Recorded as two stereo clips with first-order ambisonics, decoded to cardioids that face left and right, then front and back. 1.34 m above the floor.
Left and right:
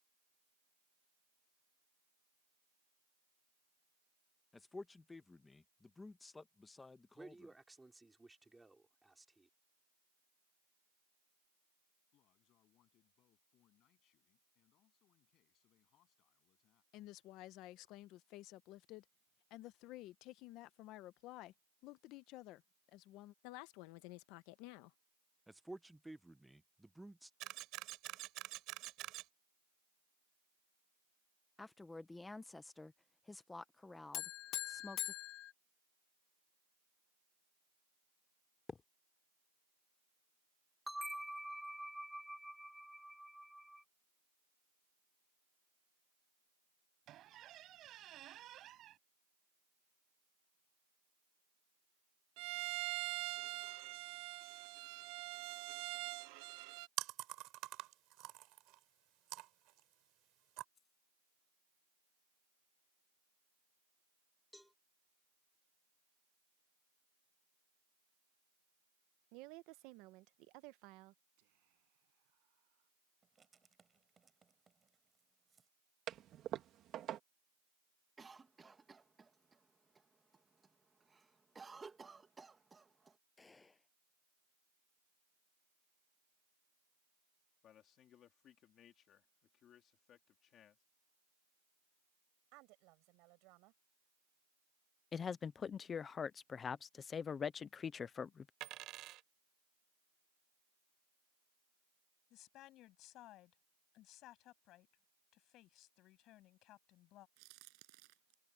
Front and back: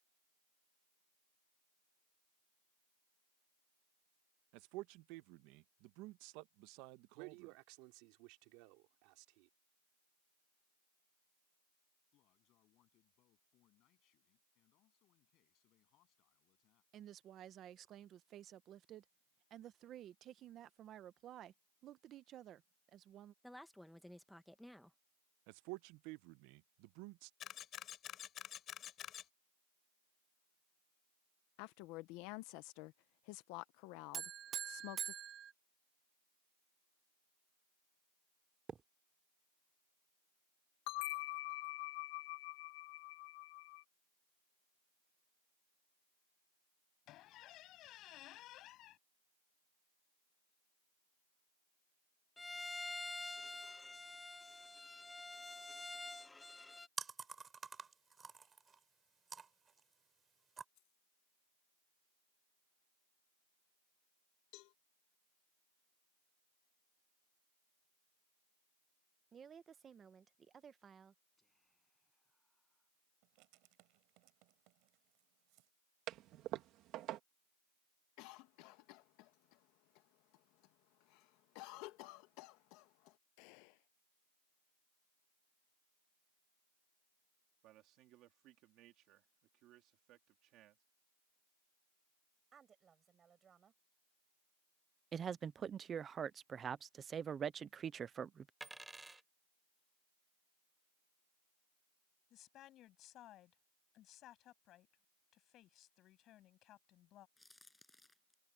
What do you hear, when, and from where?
4.5 s a man speaking: 170° left
7.2 s a man speaking: 175° right
12.1 s a man speaking: 45° left
16.9 s a woman speaking: 125° left
23.4 s a woman speaking: 90° left
25.5 s a man speaking: 175° right
27.4 s a camera shutter: 55° right
31.6 s a woman speaking: 10° left
34.1 s a buzzer: 125° left
38.7 s a thud: 140° left
40.9 s a bell: straight ahead
47.1 s a squeak: 40° right
52.4 s a violin: 80° right
57.0 s chewing: 110° right
60.8 s keys jangling: 25° left
64.5 s a cowbell: straight ahead
69.3 s a woman speaking: 115° right
71.4 s whispering: 85° right
73.2 s writing: 160° right
76.1 s a toilet flushing: 140° right
78.2 s a cough: 15° right
83.4 s a gunshot: 15° left
87.6 s a man speaking: 140° left
92.5 s a woman speaking: 115° right
95.1 s a man speaking: 135° left
98.6 s a dropped coin: 100° right
102.3 s a woman speaking: 50° left
107.4 s a crack: 85° right